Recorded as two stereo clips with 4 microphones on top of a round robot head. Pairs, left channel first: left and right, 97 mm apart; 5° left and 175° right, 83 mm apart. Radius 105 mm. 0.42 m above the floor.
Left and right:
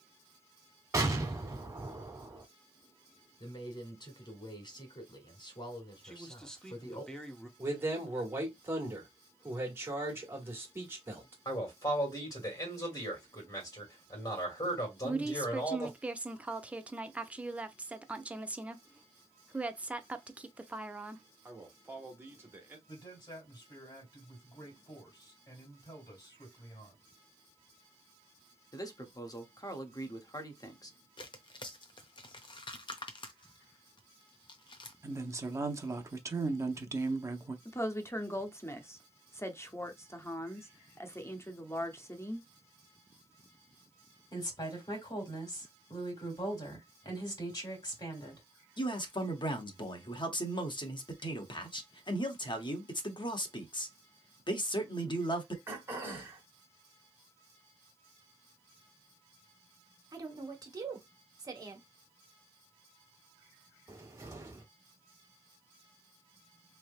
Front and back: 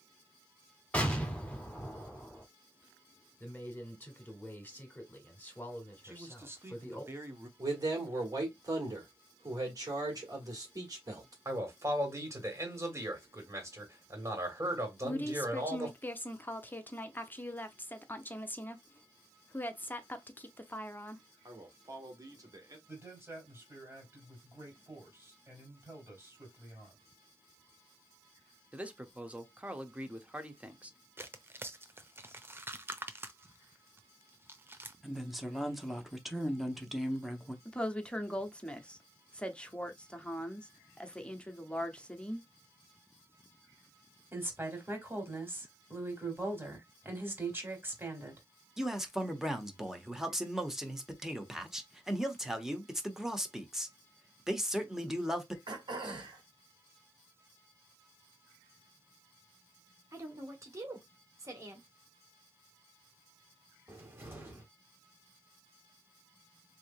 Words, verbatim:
The maiden took it away secretly and swallowed it herself. She was to sleep for the o- very root. With them were White Thunder, who had charge of the speech belt. I will follow thee to the ends of the earth, good master, and not a herd of dun deer and all the... Moody McPherson called here tonight after you left, said Aunt Jameson, who had sat up to keep the fire on. I will follow thee to the end... The dense atmosphere acted with great force and impelled us swiftly on. To this proposal, Carl agreed with hearty thanks. And then Sir Lancelot returned unto Dame Bragwaine. Suppose we turn goldsmiths, said Schwartz to Hans, as they entered the large city. In spite of my coldness, Louis grew bolder, and his nature expanded. You ask Farmer Brown's boy, who helps him most in his potato patch, and he'll tell you it's the grosbeaks. They certainly do love pot- I don't know what to do, said Anne.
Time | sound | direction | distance
0.9 | an explosion | 60° right | 1.7 m
3.4 | a man speaking | 70° left | 1.9 m
6.0 | a man speaking | 170° left | 1.1 m
7.6 | a man speaking | 150° right | 2.0 m
11.4 | a man speaking | 140° left | 2 m
15.0 | a woman speaking | 30° right | 0.8 m
21.4 | a man speaking | 150° right | 1.7 m
22.9 | a man speaking | 135° left | 2.5 m
28.7 | a man speaking | 120° left | 1.0 m
31.2 | tearing paper | 125° left | 0.7 m
35.0 | a woman speaking | 85° right | 0.8 m
37.6 | a woman speaking | 70° left | 0.9 m
44.3 | a woman speaking | 130° left | 2.5 m
48.8 | a man speaking | 105° left | 1.1 m
55.7 | throat clearing | 155° right | 1.8 m
60.1 | a woman speaking | 130° right | 1.4 m
63.9 | a cupboard door | 130° right | 1.7 m